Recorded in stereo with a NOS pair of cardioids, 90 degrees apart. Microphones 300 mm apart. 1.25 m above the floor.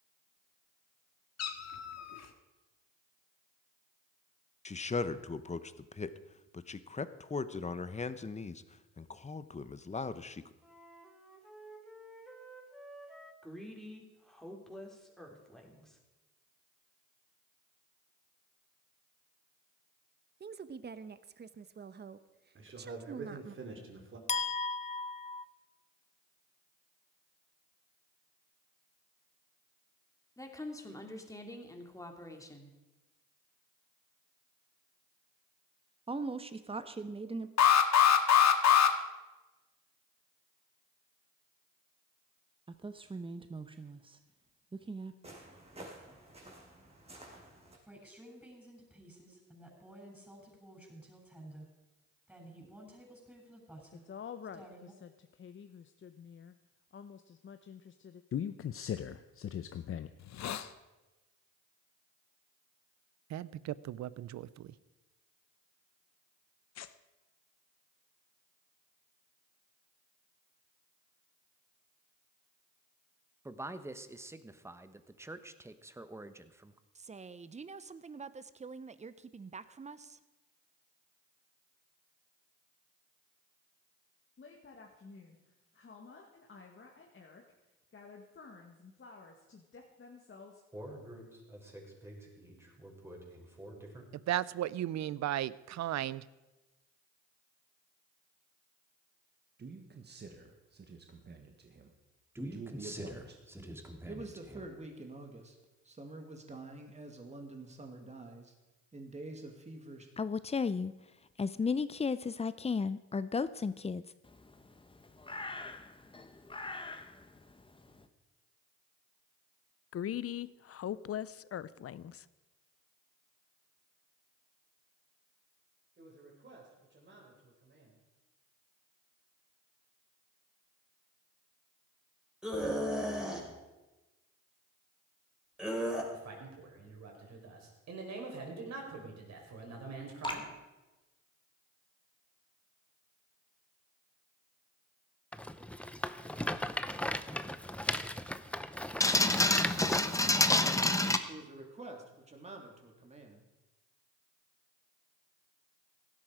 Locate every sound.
1.4 s a cat meowing: 60° left, 1.5 m
4.7 s a man speaking: 25° left, 0.9 m
10.6 s a flute: straight ahead, 2 m
13.4 s a woman speaking: straight ahead, 4 m
20.4 s a woman speaking: 35° right, 1.0 m
22.6 s a man speaking: 40° right, 3.5 m
24.3 s a clink: 25° left, 0.7 m
30.4 s a woman speaking: 10° left, 2.5 m
36.1 s a woman speaking: 20° right, 1.3 m
37.6 s an alarm: 65° left, 1.5 m
42.7 s a woman speaking: 15° right, 0.9 m
45.2 s footsteps: 20° right, 5 m
47.9 s a woman speaking: 5° right, 7.5 m
53.9 s a woman speaking: 40° left, 0.7 m
58.3 s a man speaking: 45° left, 0.7 m
60.2 s a hiss: 65° left, 1.0 m
63.3 s a man speaking: 70° right, 0.7 m
66.8 s tearing paper: 55° left, 0.8 m
73.5 s a man speaking: 10° right, 1.2 m
77.0 s a woman speaking: 25° right, 0.9 m
84.4 s a woman speaking: 40° left, 2 m
90.7 s a man speaking: 10° right, 6 m
94.1 s a woman speaking: 65° right, 0.6 m
99.6 s a man speaking: 35° right, 1.6 m
102.3 s a man speaking: 10° right, 3 m
104.1 s a man speaking: 25° right, 2.5 m
110.2 s a woman speaking: 20° left, 0.5 m
114.2 s a bird: 15° left, 1.2 m
119.9 s a woman speaking: 50° left, 0.6 m
126.0 s a man speaking: 35° right, 5 m
132.4 s a scream: straight ahead, 5.5 m
136.1 s a man speaking: 60° right, 5.5 m
140.2 s dripping: 15° left, 2.5 m
145.3 s a rattle: 5° left, 0.7 m
149.0 s dripping: 10° left, 1.1 m
151.3 s a man speaking: 20° right, 3.5 m